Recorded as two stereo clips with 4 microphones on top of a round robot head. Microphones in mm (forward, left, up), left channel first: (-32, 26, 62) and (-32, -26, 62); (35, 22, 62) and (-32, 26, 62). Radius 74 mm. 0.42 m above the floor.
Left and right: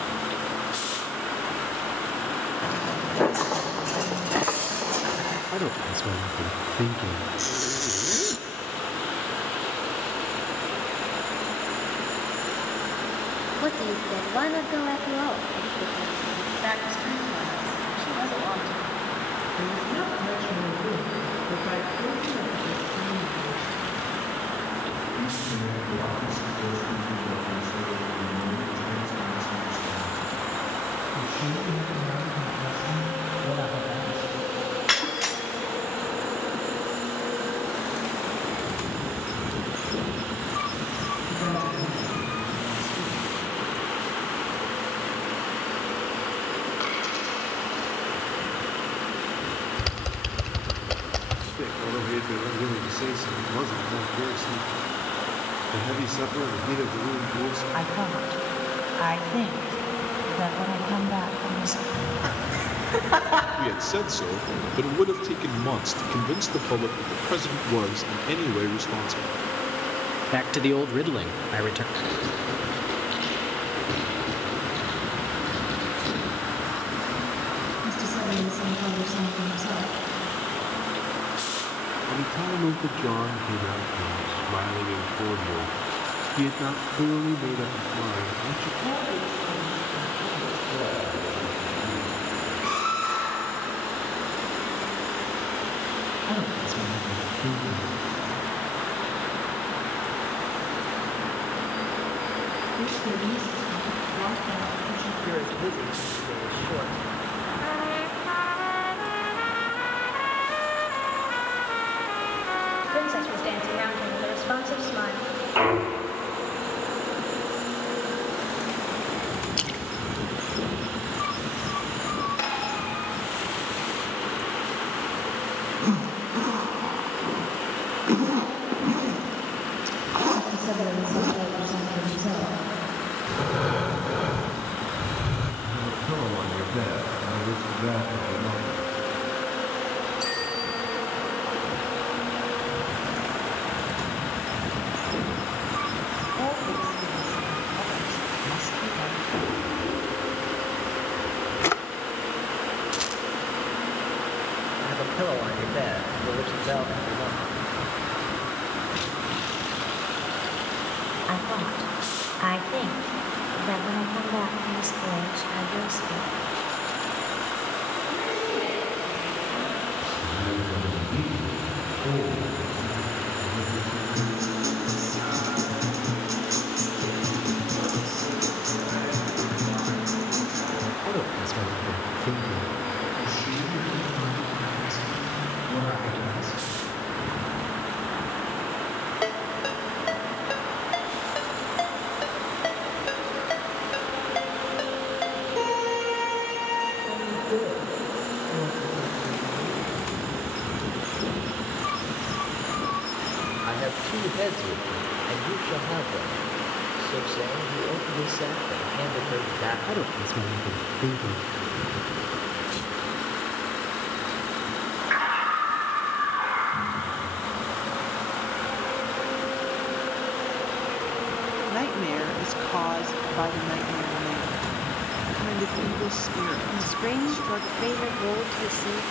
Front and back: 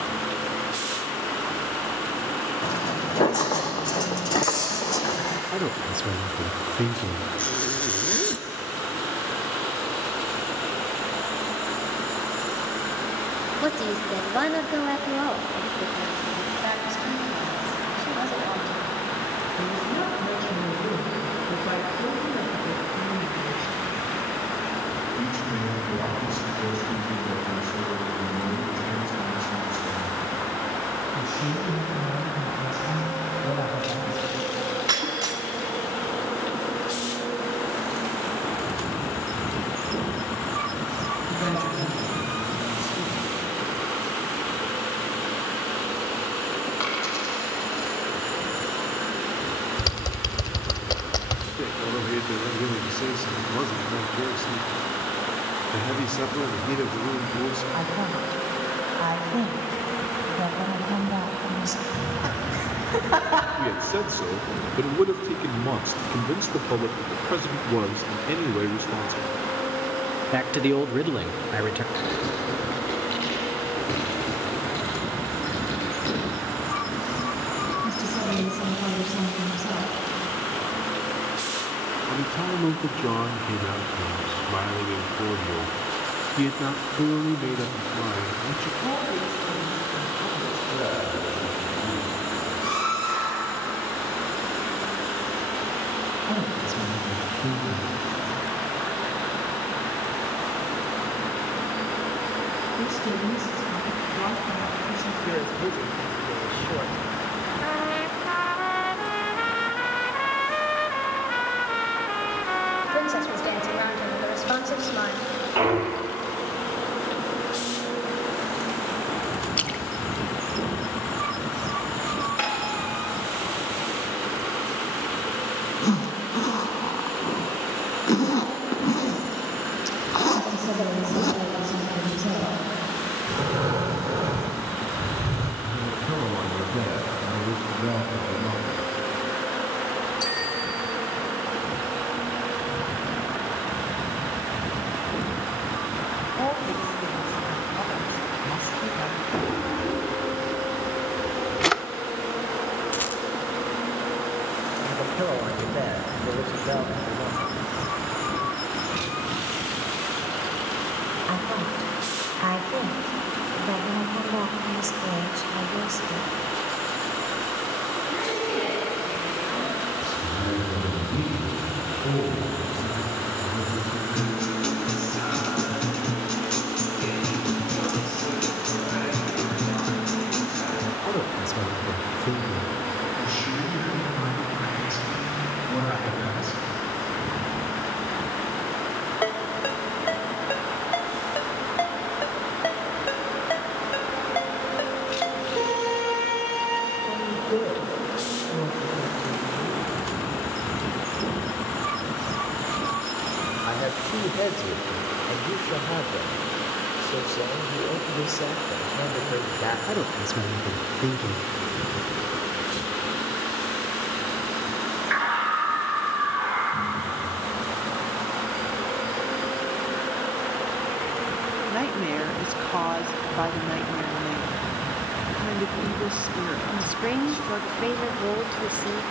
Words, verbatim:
I don't think that's what you've been thinking. What do you say? Why not go after all? That was streetwise. She wasn't wanted. There was not much more room, but by closing up the communication. Each man blocked his close difficulties so that there would be no transparency of sound. You see anything out of impressing? Wala ka dyan? Say so. It wasn't enough kerosene. The heavy supper and the heat of the room forced. I thought, I think, that when I come back from this. We had said so, but it would have taken months to convince the public that the president was in any way responsible. Back to the old riddling, I returned. Must have suddenly some kind of something himself. By the time Uncle John came out now, smiling and cordial, he had not thoroughly made up his mind on Chicago's I don't think that's what you've been thinking. This student's dropped out. You're as busy as the day is short. The princess was dancing round him with a responsive smile. Suddenly, some kind of something himself. I have a pillow on your bed, under which that is your mother. All these things and others must be done. I have a pillow on your bed, under which the bell can be muffled. I thought, I think, that when I come back from this voyage, I will speak. I don't think that's what you've been thinking. You sure you don't mind if I ask you what I have asked? I have two heads with me, and you shall have one. So saying, he opened his sack and handed her the back. I don't think that's what you've been thinking. Nightmare is caused by the nightmare man, a kind of evil spirit. In the spring, Fraser rolled to the sea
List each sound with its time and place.
2.6 s footsteps: 15° left, 2.5 m; by 5.4 s 50° right, 2 m
5.5 s a man speaking: 125° right, 1.1 m
7.4 s a zipper: 5° right, 0.8 m
13.6 s a woman speaking: 100° left, 1.3 m
16.6 s a woman speaking: 150° right, 3.5 m
19.6 s a woman speaking: 5° left, 5.5 m
25.2 s a man speaking: 55° left, 8 m
31.1 s a man speaking: 25° right, 3 m
34.9 s breaking glass: 175° right, 2.5 m
41.3 s a man speaking: 50° left, 8 m
46.8 s a dropped coin: 40° left, 6.5 m
49.8 s typing on a keyboard: 5° left, 0.7 m
51.6 s a man speaking: 55° right, 1.5 m
57.7 s a woman speaking: 165° right, 2.5 m
61.9 s laughter: 130° right, 3.5 m
63.6 s a man speaking: 175° right, 1.4 m
70.3 s a man speaking: 155° right, 0.8 m
71.9 s typing on a keyboard: 60° right, 6.5 m
77.8 s a woman speaking: 90° right, 5 m
82.1 s a man speaking: 65° right, 0.9 m
88.8 s a woman speaking: 45° left, 3.5 m
90.7 s a man speaking: 30° left, 10 m
92.6 s a scream: 15° right, 9 m
96.3 s a man speaking: 135° right, 4 m
102.8 s a woman speaking: 45° right, 4 m
105.2 s a man speaking: 60° right, 1.6 m
107.6 s a trumpet: 60° left, 0.9 m
112.8 s a woman speaking: 20° left, 2.5 m
115.5 s a clunk: 125° right, 1.9 m
119.6 s a splash: 40° left, 1.0 m
122.4 s tapping: 50° left, 6 m
125.8 s a zipper: 45° right, 1.5 m
130.3 s a woman speaking: 140° right, 6.5 m
133.3 s breathing: 170° left, 1.4 m
135.6 s a man speaking: 115° right, 3.5 m
140.2 s a bell: 10° right, 3.5 m
146.4 s a woman speaking: 55° left, 2.5 m
149.3 s a drawer: 80° left, 0.6 m
152.9 s a rattle: 35° right, 1.2 m
154.8 s a man speaking: 160° right, 2.5 m
161.3 s a woman speaking: 150° right, 2.5 m
168.1 s a woman speaking: 65° left, 6 m
170.0 s a man speaking: 15° right, 7 m
174.2 s a guitar: 80° right, 1.2 m
181.1 s a man speaking: 10° left, 1.7 m
183.2 s a man speaking: 60° left, 6.5 m
189.2 s a ringtone: 30° left, 0.9 m
195.6 s a violin: 80° right, 9.5 m
197.1 s a woman speaking: 50° right, 2.5 m
203.6 s a man speaking: 30° right, 1.5 m
209.9 s a man speaking: 75° left, 1.3 m
215.1 s a scream: 105° right, 5.5 m
221.7 s a woman speaking: 135° left, 1.0 m
226.7 s a woman speaking: 125° left, 1.0 m